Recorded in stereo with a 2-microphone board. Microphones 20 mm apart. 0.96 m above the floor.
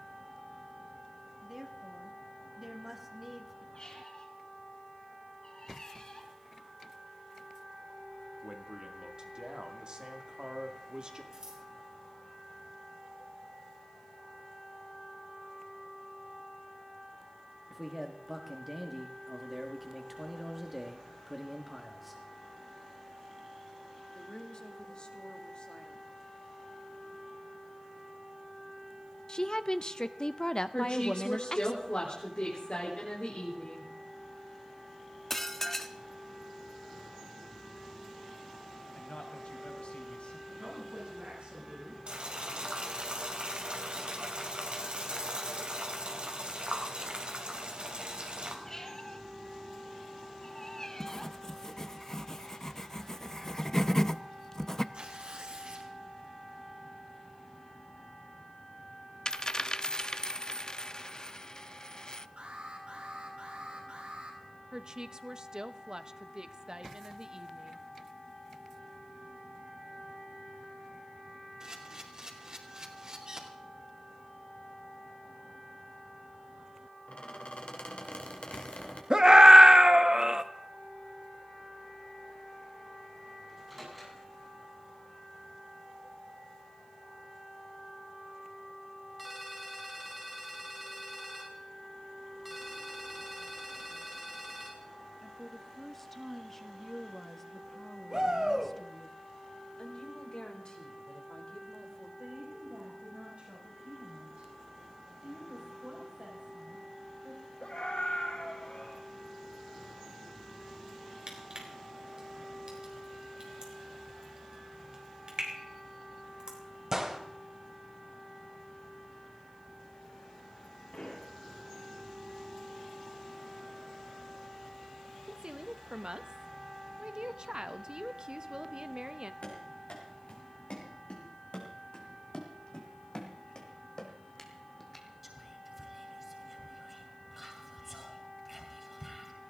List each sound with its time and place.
1.4 s a woman speaking: 15° right (ahead or behind), 2 m
3.7 s a squeak: 40° left (ahead or behind), 3 m
8.4 s a man speaking: 45° right (ahead or behind), 2 m
11.3 s scissors: 35° right (ahead or behind), 6 m
17.7 s a man speaking: 5° right (ahead or behind), 1.7 m
24.1 s a woman speaking: 45° left (ahead or behind), 2 m
29.3 s a woman speaking: 40° left (ahead or behind), 0.6 m
30.7 s a woman speaking: 65° left (ahead or behind), 3.5 m
35.3 s dishes clattering: 10° left (ahead or behind), 1.3 m
39.0 s a man speaking: 75° left (ahead or behind), 5 m
40.5 s a man speaking: 65° right (ahead or behind), 7.5 m
42.1 s boiling: 60° right (ahead or behind), 3 m
48.6 s a squeak: 20° left (ahead or behind), 1.3 m
51.0 s writing: 25° left (ahead or behind), 0.6 m
54.9 s tearing paper: 60° right (ahead or behind), 4 m
59.2 s a dropped coin: 35° left (ahead or behind), 0.5 m
62.4 s an alarm: 75° right (ahead or behind), 6 m
64.7 s a woman speaking: 35° right (ahead or behind), 0.9 m
71.6 s a camera shutter: 35° right (ahead or behind), 2.5 m
77.1 s a squeak: 70° left (ahead or behind), 2.5 m
79.1 s a scream: 35° right (ahead or behind), 1.3 m
83.5 s a microwave: centre (ahead or behind), 8 m
89.2 s a ringtone: 5° right (ahead or behind), 3.5 m
95.2 s a woman speaking: 15° left (ahead or behind), 1.6 m
98.1 s a shout: 40° right (ahead or behind), 7 m
99.8 s a woman speaking: 45° left (ahead or behind), 3 m
102.2 s a woman speaking: 75° right (ahead or behind), 5.5 m
107.6 s a scream: 65° left (ahead or behind), 7 m
111.3 s crushing: 45° right (ahead or behind), 3.5 m
116.9 s a gunshot: 20° right (ahead or behind), 2.5 m
120.9 s a pop: 75° left (ahead or behind), 6 m
125.3 s a woman speaking: 45° right (ahead or behind), 0.9 m
129.4 s running footsteps: 70° left (ahead or behind), 4.5 m; by 135.1 s 10° left (ahead or behind), 2.5 m
135.2 s whispering: 5° right (ahead or behind), 3.5 m